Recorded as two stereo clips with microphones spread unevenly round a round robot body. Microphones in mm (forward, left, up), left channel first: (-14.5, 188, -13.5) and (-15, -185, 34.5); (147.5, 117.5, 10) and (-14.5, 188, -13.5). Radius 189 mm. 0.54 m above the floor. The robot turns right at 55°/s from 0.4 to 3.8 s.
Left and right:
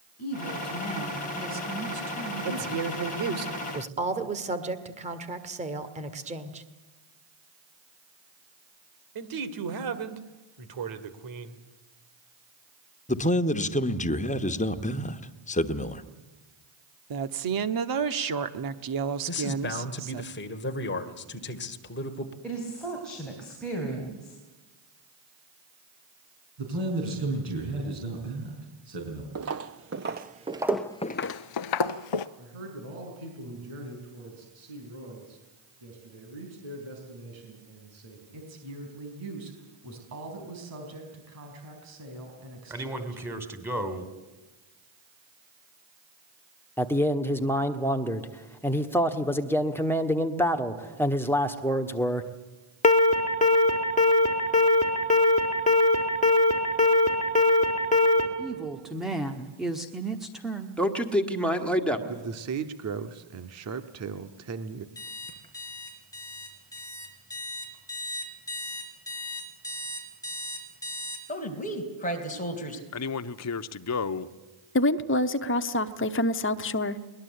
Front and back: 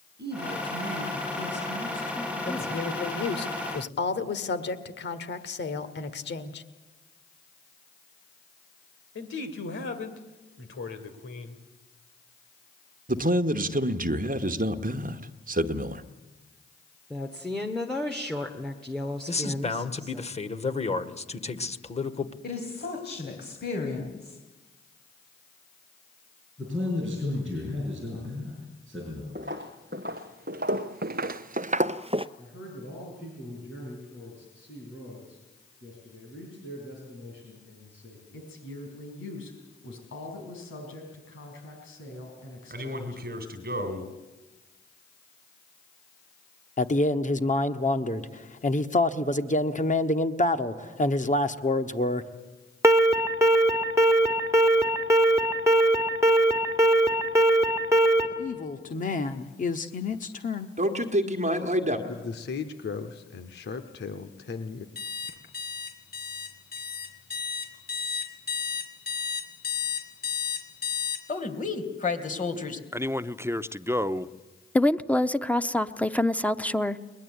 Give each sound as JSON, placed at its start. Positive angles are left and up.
{"t": 0.2, "sound": "a woman speaking", "azimuth_deg": 140, "distance_m": 4.5}
{"t": 2.5, "sound": "a woman speaking", "azimuth_deg": -90, "distance_m": 1.9}
{"t": 9.2, "sound": "a man speaking", "azimuth_deg": -50, "distance_m": 2.0}
{"t": 13.1, "sound": "a man speaking", "azimuth_deg": 150, "distance_m": 1.0}
{"t": 17.1, "sound": "a woman speaking", "azimuth_deg": -115, "distance_m": 1.1}
{"t": 19.3, "sound": "a man speaking", "azimuth_deg": 35, "distance_m": 1.9}
{"t": 22.4, "sound": "a woman speaking", "azimuth_deg": 5, "distance_m": 3.5}
{"t": 26.6, "sound": "a man speaking", "azimuth_deg": -110, "distance_m": 5.5}
{"t": 29.4, "sound": "footsteps", "azimuth_deg": -135, "distance_m": 1.4}
{"t": 32.4, "sound": "a man speaking", "azimuth_deg": -75, "distance_m": 5.5}
{"t": 38.3, "sound": "a woman speaking", "azimuth_deg": -40, "distance_m": 4.5}
{"t": 42.7, "sound": "a man speaking", "azimuth_deg": -175, "distance_m": 2.5}
{"t": 46.8, "sound": "a man speaking", "azimuth_deg": 15, "distance_m": 1.2}
{"t": 52.8, "sound": "an alarm", "azimuth_deg": 115, "distance_m": 2.0}
{"t": 58.4, "sound": "a woman speaking", "azimuth_deg": 5, "distance_m": 1.2}
{"t": 60.8, "sound": "a man speaking", "azimuth_deg": 170, "distance_m": 1.6}
{"t": 62.1, "sound": "a man speaking", "azimuth_deg": -40, "distance_m": 1.1}
{"t": 65.0, "sound": "an alarm clock", "azimuth_deg": 10, "distance_m": 3.5}
{"t": 71.3, "sound": "a woman speaking", "azimuth_deg": 20, "distance_m": 3.5}
{"t": 72.9, "sound": "a man speaking", "azimuth_deg": 90, "distance_m": 0.8}
{"t": 74.8, "sound": "a woman speaking", "azimuth_deg": 65, "distance_m": 0.8}